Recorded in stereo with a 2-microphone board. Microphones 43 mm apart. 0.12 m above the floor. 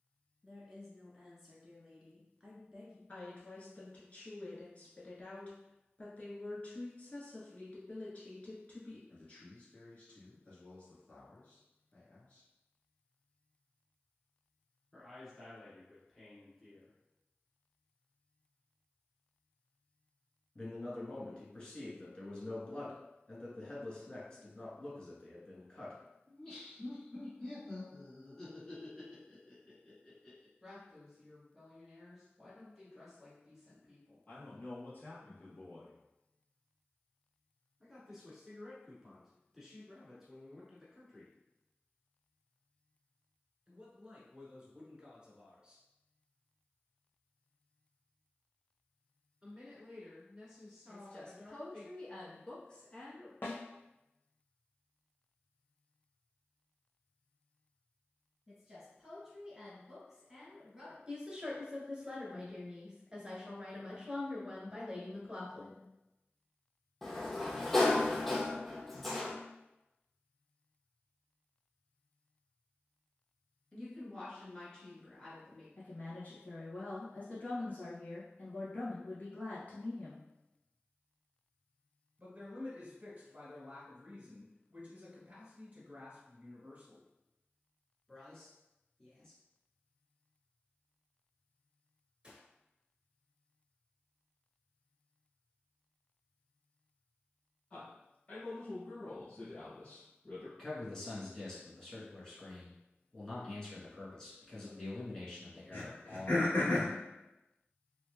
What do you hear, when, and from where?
0.4 s a woman speaking: centre (ahead or behind), 1.1 m
3.1 s a woman speaking: 35° left (ahead or behind), 1.3 m
9.1 s a man speaking: 35° left (ahead or behind), 1.9 m
14.9 s a man speaking: centre (ahead or behind), 1.4 m
20.6 s a man speaking: 25° left (ahead or behind), 1.2 m
26.3 s laughter: 15° left (ahead or behind), 1.7 m
30.6 s a woman speaking: centre (ahead or behind), 1.9 m
34.3 s a man speaking: 45° left (ahead or behind), 2.0 m
37.8 s a man speaking: 10° right (ahead or behind), 1.3 m
43.7 s a man speaking: 20° right (ahead or behind), 1.1 m
49.4 s a woman speaking: 10° right (ahead or behind), 1.2 m
50.9 s a woman speaking: 20° left (ahead or behind), 1.2 m
53.4 s a snare drum: 55° left (ahead or behind), 1.1 m
58.5 s a woman speaking: 15° right (ahead or behind), 1.9 m
61.1 s a woman speaking: 20° right (ahead or behind), 1.4 m
67.0 s a sliding door: 5° left (ahead or behind), 0.8 m
73.7 s a woman speaking: 20° left (ahead or behind), 1.7 m
75.8 s a woman speaking: 40° left (ahead or behind), 1.7 m
82.2 s a man speaking: 30° right (ahead or behind), 1.2 m
88.1 s a man speaking: 15° left (ahead or behind), 1.6 m
92.2 s a gunshot: 20° right (ahead or behind), 1.3 m
97.7 s a man speaking: 35° left (ahead or behind), 1.9 m
100.6 s a man speaking: 15° left (ahead or behind), 1.3 m
105.7 s throat clearing: 55° left (ahead or behind), 1.4 m